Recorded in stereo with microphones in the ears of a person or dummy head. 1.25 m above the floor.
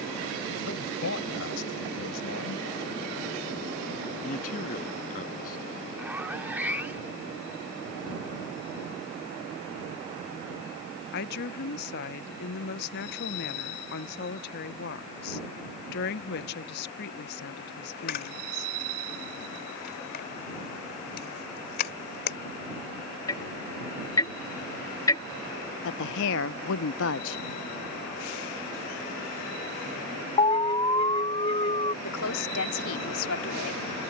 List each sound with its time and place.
0.7 s a man speaking: 90° left
4.2 s a man speaking: 45° left (ahead or behind)
6.0 s a zipper: 10° right (ahead or behind)
11.1 s a woman speaking: 55° left (ahead or behind)
18.1 s a camera shutter: 65° left (ahead or behind)
23.3 s ticking: 15° left (ahead or behind)
25.8 s a woman speaking: 65° left (ahead or behind)
30.4 s an alarm: 30° left (ahead or behind)
32.0 s a woman speaking: 80° left